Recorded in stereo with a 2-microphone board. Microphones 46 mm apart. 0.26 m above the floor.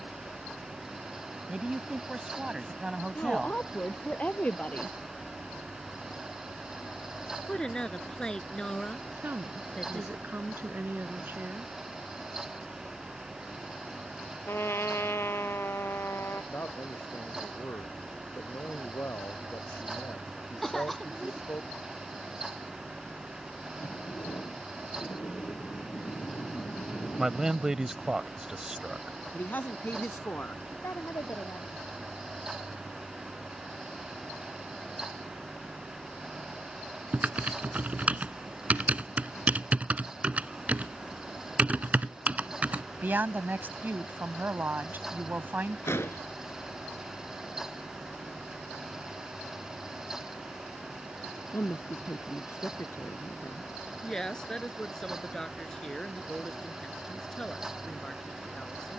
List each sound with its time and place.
1.5 s a man speaking: 15° right (ahead or behind)
3.1 s a woman speaking: 30° left (ahead or behind)
7.5 s a woman speaking: 15° left (ahead or behind)
9.2 s a woman speaking: 45° right (ahead or behind)
14.5 s a trumpet: 65° left (ahead or behind)
16.5 s a man speaking: 65° left (ahead or behind)
20.6 s a cough: centre (ahead or behind)
23.8 s a sliding door: 80° left
27.2 s a man speaking: 15° right (ahead or behind)
29.3 s a man speaking: 45° left (ahead or behind)
30.7 s a woman speaking: 75° left (ahead or behind)
37.1 s typing on a keyboard: 30° right (ahead or behind)
43.0 s a woman speaking: 45° right (ahead or behind)
45.9 s an explosion: 65° left (ahead or behind)
51.5 s a woman speaking: 70° left (ahead or behind)
54.0 s a woman speaking: 10° left (ahead or behind)